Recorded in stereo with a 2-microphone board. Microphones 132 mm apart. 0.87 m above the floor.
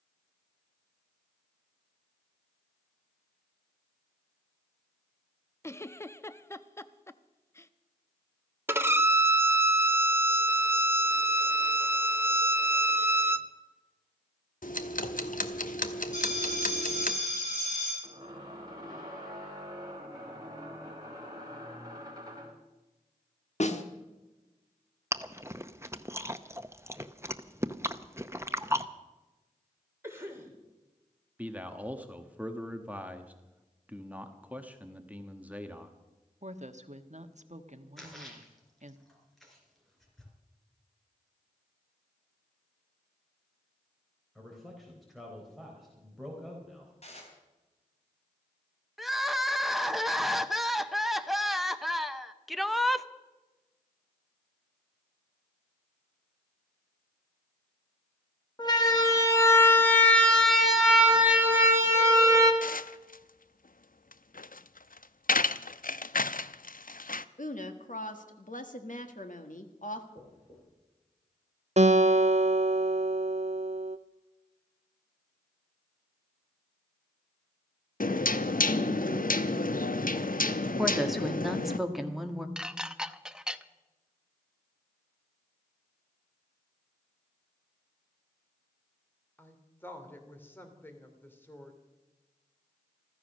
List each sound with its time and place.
5.6 s a giggle: 20° left (ahead or behind), 0.5 m
8.7 s a violin: 15° right (ahead or behind), 0.7 m
14.6 s ticking: 75° left (ahead or behind), 1.1 m
16.1 s a bell: 65° left (ahead or behind), 6.5 m
18.0 s a squeak: 30° right (ahead or behind), 3.5 m
23.6 s a snare drum: 55° left (ahead or behind), 1.2 m
25.1 s chewing: 20° right (ahead or behind), 0.7 m
30.0 s a cough: 15° right (ahead or behind), 4 m
31.4 s a man speaking: 10° right (ahead or behind), 1.1 m
36.4 s a woman speaking: 55° right (ahead or behind), 1.2 m
38.0 s a splash: centre (ahead or behind), 3.5 m
44.4 s a man speaking: centre (ahead or behind), 4 m
47.0 s dishes clattering: 50° left (ahead or behind), 4 m
49.0 s crying: centre (ahead or behind), 0.7 m
52.5 s a shout: centre (ahead or behind), 0.7 m
58.6 s a siren: 30° left (ahead or behind), 2 m; by 62.5 s 25° right (ahead or behind), 2.5 m
62.6 s dishes clattering: 80° left, 0.5 m
67.4 s a woman speaking: 70° left (ahead or behind), 1.6 m
70.2 s a dropped coin: 50° left (ahead or behind), 8 m
71.8 s a guitar: 55° right (ahead or behind), 0.8 m
78.0 s knocking: 80° left, 0.7 m
80.8 s a woman speaking: centre (ahead or behind), 1.5 m
82.6 s dishes clattering: 5° right (ahead or behind), 0.6 m
89.4 s a woman speaking: 15° left (ahead or behind), 2.5 m